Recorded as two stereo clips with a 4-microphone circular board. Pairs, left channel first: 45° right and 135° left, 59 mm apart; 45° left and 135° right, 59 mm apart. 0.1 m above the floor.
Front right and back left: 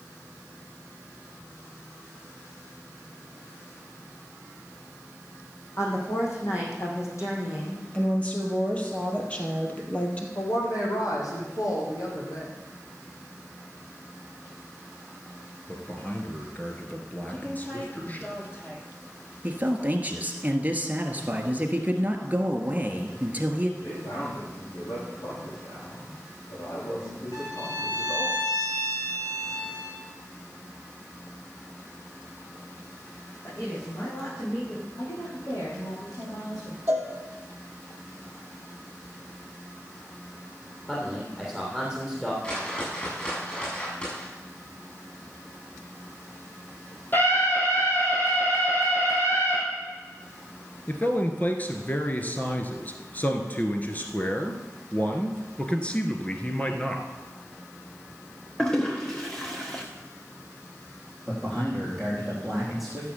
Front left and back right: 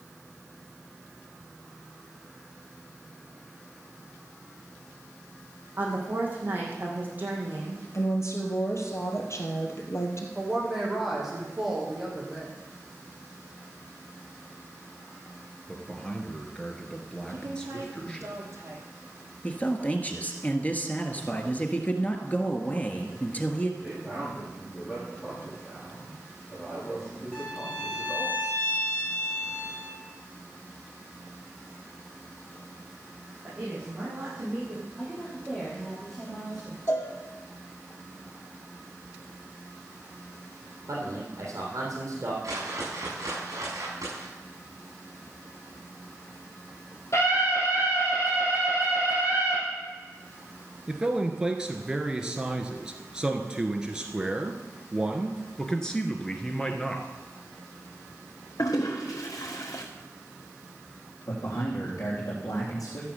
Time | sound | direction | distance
5.8 | a woman speaking | 80° right | 4 m
7.9 | a woman speaking | 20° left | 2.5 m
10.3 | a woman speaking | 50° right | 4 m
15.7 | a man speaking | 20° right | 1.9 m
17.3 | a woman speaking | 105° right | 3.5 m
19.4 | a man speaking | 90° left | 1.5 m
23.8 | a man speaking | 45° right | 6.5 m
27.3 | a violin | 25° right | 4 m
33.4 | a woman speaking | 80° right | 7 m
35.0 | a woman speaking | 45° right | 4.5 m
36.9 | a cowbell | 75° left | 2.5 m
40.9 | a man speaking | 115° right | 3.5 m
42.4 | a whoosh | 115° right | 7.5 m
47.1 | a scream | 10° left | 4 m
50.9 | a man speaking | 70° right | 1.3 m
55.6 | a man speaking | 15° right | 1.3 m
58.6 | a toilet flushing | 35° left | 2.5 m
61.3 | a man speaking | 35° left | 3.5 m